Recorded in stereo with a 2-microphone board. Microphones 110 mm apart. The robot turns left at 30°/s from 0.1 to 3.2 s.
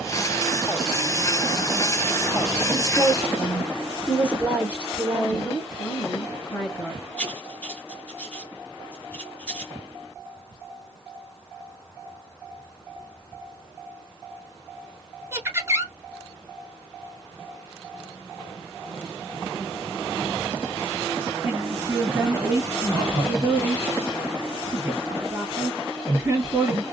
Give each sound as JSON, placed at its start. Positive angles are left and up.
{"t": 2.7, "sound": "a woman speaking", "side_deg": -5, "distance_m": 1.4}
{"t": 5.1, "sound": "a woman speaking", "side_deg": 5, "distance_m": 1.5}
{"t": 7.2, "sound": "writing", "side_deg": 15, "distance_m": 1.4}
{"t": 15.3, "sound": "laughter", "side_deg": -25, "distance_m": 1.2}
{"t": 21.4, "sound": "a woman speaking", "side_deg": -20, "distance_m": 2.0}